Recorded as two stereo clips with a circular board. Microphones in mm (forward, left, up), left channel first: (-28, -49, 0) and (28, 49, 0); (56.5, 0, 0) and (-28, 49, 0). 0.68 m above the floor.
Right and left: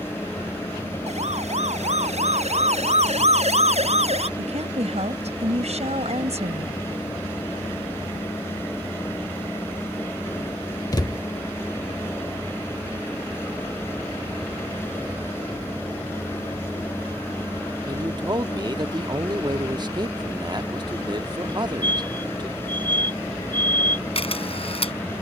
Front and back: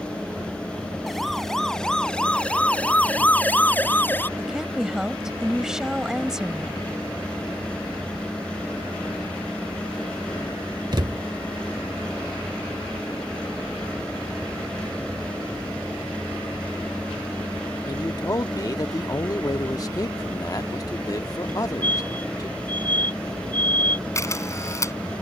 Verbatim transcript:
Can't be helped, and you shall answer me. You told me that the only way to escape from that was to live for others.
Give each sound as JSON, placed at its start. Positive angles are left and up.
{"t": 1.1, "sound": "a siren", "azimuth_deg": 60}
{"t": 4.4, "sound": "a woman speaking", "azimuth_deg": 65}
{"t": 10.9, "sound": "a thud", "azimuth_deg": -175}
{"t": 17.9, "sound": "a man speaking", "azimuth_deg": 15}
{"t": 21.5, "sound": "a fire alarm", "azimuth_deg": 110}
{"t": 24.1, "sound": "a camera shutter", "azimuth_deg": -90}